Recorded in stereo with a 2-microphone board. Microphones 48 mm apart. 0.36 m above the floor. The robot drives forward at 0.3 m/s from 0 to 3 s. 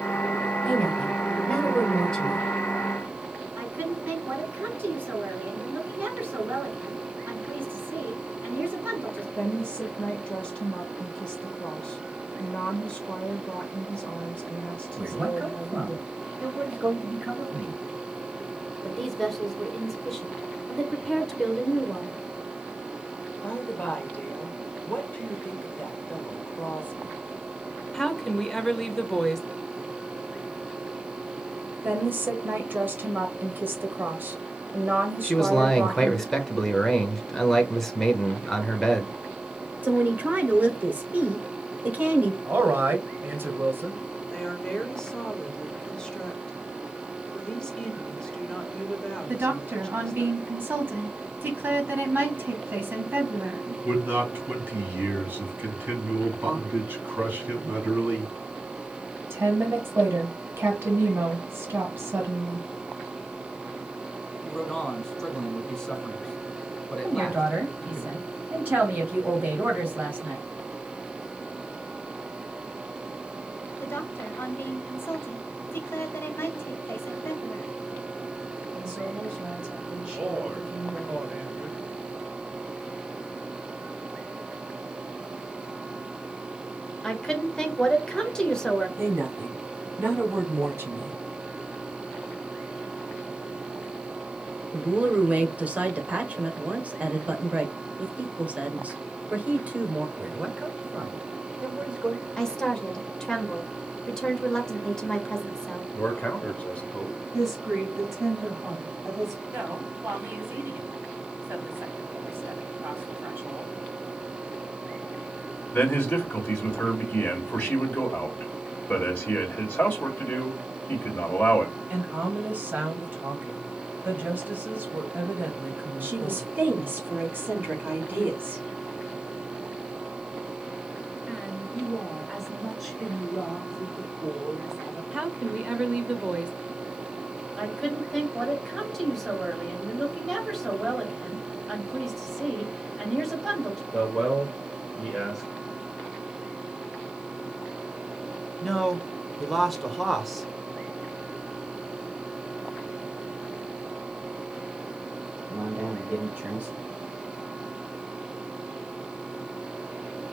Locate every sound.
0.6 s a woman speaking: 15° left (ahead or behind), 1.3 m; by 2.5 s 10° left (ahead or behind), 1.6 m
3.5 s a woman speaking: 40° right (ahead or behind), 3 m
9.3 s a woman speaking: 25° left (ahead or behind), 1.0 m
14.9 s a man speaking: 25° right (ahead or behind), 2 m
18.8 s a woman speaking: 5° left (ahead or behind), 0.8 m
23.4 s a woman speaking: 30° left (ahead or behind), 1.2 m
27.9 s a woman speaking: 10° left (ahead or behind), 0.8 m
31.8 s a woman speaking: 45° right (ahead or behind), 1.6 m
35.2 s a man speaking: 5° left (ahead or behind), 0.8 m
39.8 s a woman speaking: 40° right (ahead or behind), 1.1 m
42.5 s a man speaking: 50° right (ahead or behind), 1.2 m
44.3 s a woman speaking: 15° left (ahead or behind), 1.5 m
49.3 s a woman speaking: 45° right (ahead or behind), 2 m
53.8 s a man speaking: 45° right (ahead or behind), 3 m
59.3 s a woman speaking: 55° right (ahead or behind), 1.8 m
64.4 s a man speaking: 10° left (ahead or behind), 2.5 m
67.0 s a woman speaking: 35° right (ahead or behind), 2.5 m
73.8 s a woman speaking: 55° left (ahead or behind), 1.3 m
78.7 s a woman speaking: 25° right (ahead or behind), 3 m
80.1 s a man speaking: 25° right (ahead or behind), 1.4 m
87.0 s a woman speaking: 15° left (ahead or behind), 1.2 m
89.0 s a woman speaking: 55° right (ahead or behind), 2.5 m
94.7 s a woman speaking: 30° right (ahead or behind), 1.2 m
100.2 s a man speaking: 20° right (ahead or behind), 0.8 m
102.4 s a woman speaking: 15° left (ahead or behind), 1.3 m
105.9 s a man speaking: 25° left (ahead or behind), 1.1 m
107.3 s a woman speaking: centre (ahead or behind), 1.8 m
109.5 s a woman speaking: 50° right (ahead or behind), 2.5 m
115.7 s a man speaking: 30° left (ahead or behind), 1.8 m
121.9 s a woman speaking: 40° right (ahead or behind), 2 m
126.0 s a woman speaking: 45° right (ahead or behind), 3.5 m
131.3 s a woman speaking: centre (ahead or behind), 3.5 m
135.1 s a woman speaking: 25° right (ahead or behind), 0.8 m
137.6 s a woman speaking: centre (ahead or behind), 2.5 m
143.9 s a man speaking: centre (ahead or behind), 1.5 m
148.6 s a man speaking: centre (ahead or behind), 1.1 m
155.5 s a man speaking: 35° right (ahead or behind), 1.5 m